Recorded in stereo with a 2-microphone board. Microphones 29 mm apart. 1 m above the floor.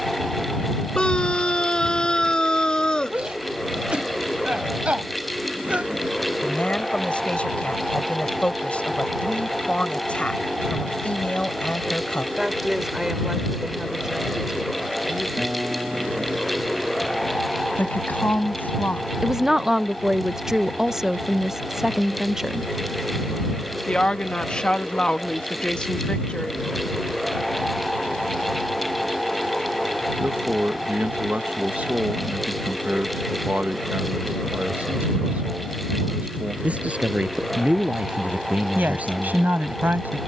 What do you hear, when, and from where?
0.9 s a scream: 30° left (ahead or behind); by 3.2 s 25° left (ahead or behind)
3.1 s a shout: 45° right (ahead or behind)
6.4 s a woman speaking: 45° left (ahead or behind)
12.4 s a woman speaking: 20° right (ahead or behind)
15.4 s a guitar: 35° right (ahead or behind)
17.8 s a woman speaking: 85° left
19.2 s a woman speaking: 10° right (ahead or behind)
23.9 s a woman speaking: 30° left (ahead or behind)
30.2 s a man speaking: 60° right (ahead or behind)
36.6 s a man speaking: 50° right (ahead or behind)
38.8 s a woman speaking: 80° right